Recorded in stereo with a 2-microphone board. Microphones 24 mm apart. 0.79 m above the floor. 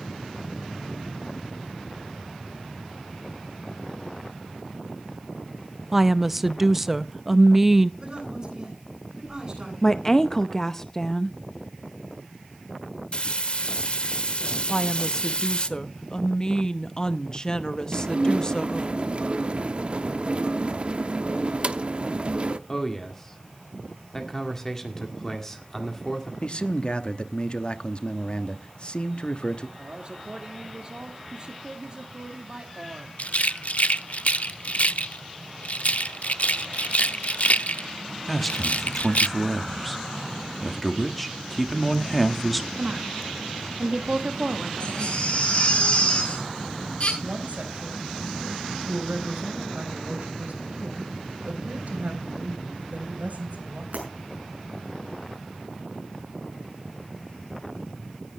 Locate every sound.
5.9 s a woman speaking: 5° right (ahead or behind), 0.5 m
8.0 s a man speaking: 30° right (ahead or behind), 10 m
9.8 s a woman speaking: 20° left (ahead or behind), 0.6 m
13.1 s frying: 45° left (ahead or behind), 1.2 m
14.7 s a woman speaking: 30° left (ahead or behind), 1.0 m
17.9 s dishes clattering: 45° right (ahead or behind), 0.7 m
22.7 s a man speaking: 15° left (ahead or behind), 1.9 m
26.4 s a man speaking: 40° left (ahead or behind), 1.1 m
29.8 s a man speaking: 35° right (ahead or behind), 1.4 m
33.2 s a rattle: 60° left (ahead or behind), 0.6 m
38.3 s a man speaking: 5° left (ahead or behind), 1.4 m
42.8 s a woman speaking: 45° right (ahead or behind), 1.2 m
44.8 s a baby crying: 50° left (ahead or behind), 8.5 m
47.2 s a woman speaking: 80° right, 4 m
53.9 s breaking glass: 80° right, 6 m